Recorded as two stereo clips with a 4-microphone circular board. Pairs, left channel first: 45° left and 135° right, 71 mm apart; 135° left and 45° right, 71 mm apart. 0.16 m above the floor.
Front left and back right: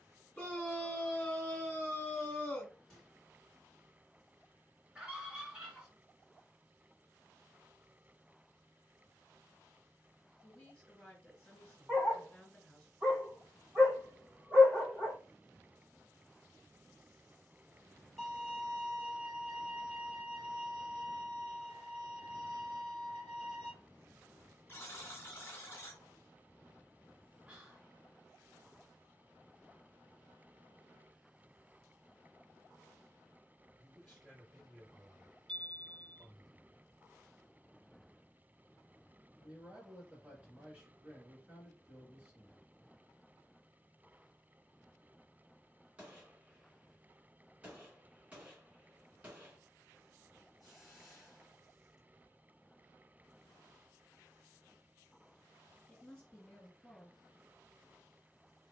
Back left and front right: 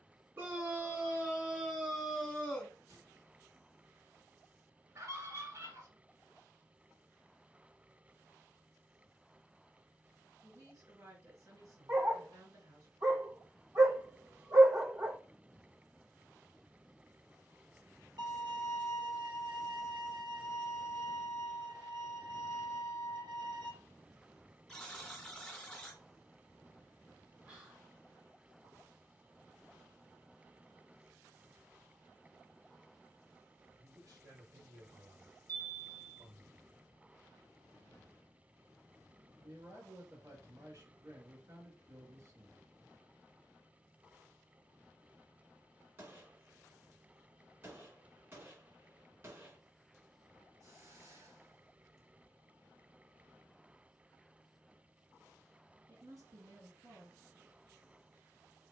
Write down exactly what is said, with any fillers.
Police arrived at Sunday Street and found the house. The arrival at the hut, to my chagrin, we found it filled with snow. It must be nearly full.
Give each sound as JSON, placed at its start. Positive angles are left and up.
{"t": 0.4, "sound": "a scream", "azimuth_deg": -15, "distance_m": 1.7}
{"t": 2.9, "sound": "a microwave", "azimuth_deg": -35, "distance_m": 1.8}
{"t": 5.0, "sound": "a scream", "azimuth_deg": -60, "distance_m": 1.9}
{"t": 10.4, "sound": "a woman speaking", "azimuth_deg": -35, "distance_m": 2.5}
{"t": 11.9, "sound": "a dog barking", "azimuth_deg": -80, "distance_m": 1.4}
{"t": 18.2, "sound": "a violin", "azimuth_deg": -40, "distance_m": 1.8}
{"t": 24.7, "sound": "a buzzer", "azimuth_deg": 55, "distance_m": 1.8}
{"t": 27.5, "sound": "whispering", "azimuth_deg": -95, "distance_m": 1.5}
{"t": 33.8, "sound": "a man speaking", "azimuth_deg": -50, "distance_m": 2.5}
{"t": 35.5, "sound": "a chime", "azimuth_deg": -35, "distance_m": 2.0}
{"t": 39.4, "sound": "a man speaking", "azimuth_deg": -65, "distance_m": 1.9}
{"t": 46.0, "sound": "a gunshot", "azimuth_deg": -75, "distance_m": 1.6}
{"t": 50.6, "sound": "a hiss", "azimuth_deg": -50, "distance_m": 1.8}
{"t": 55.9, "sound": "a woman speaking", "azimuth_deg": -35, "distance_m": 2.5}